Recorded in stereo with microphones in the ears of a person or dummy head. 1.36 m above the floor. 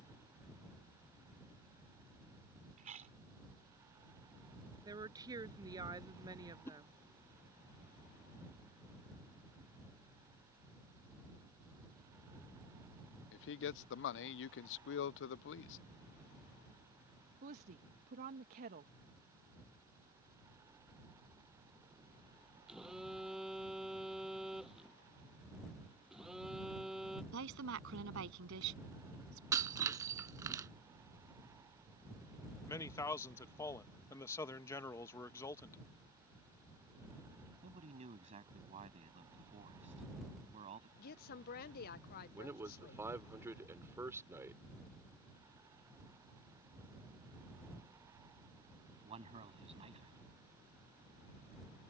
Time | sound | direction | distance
2.8 | chewing | 45° right (ahead or behind) | ?
4.8 | a woman speaking | 20° right (ahead or behind) | ?
6.7 | a whoosh | 15° left (ahead or behind) | ?
13.3 | a man speaking | 70° left (ahead or behind) | ?
17.4 | a woman speaking | 45° right (ahead or behind) | ?
22.7 | a phone buzzing | 5° right (ahead or behind) | ?
27.3 | a woman speaking | 75° right (ahead or behind) | ?
29.5 | breaking glass | 10° right (ahead or behind) | ?
32.7 | a man speaking | 20° left (ahead or behind) | ?
37.6 | a man speaking | 40° right (ahead or behind) | ?
41.0 | a woman speaking | 55° left (ahead or behind) | ?
42.3 | a man speaking | 15° right (ahead or behind) | ?
49.0 | a man speaking | 35° right (ahead or behind) | ?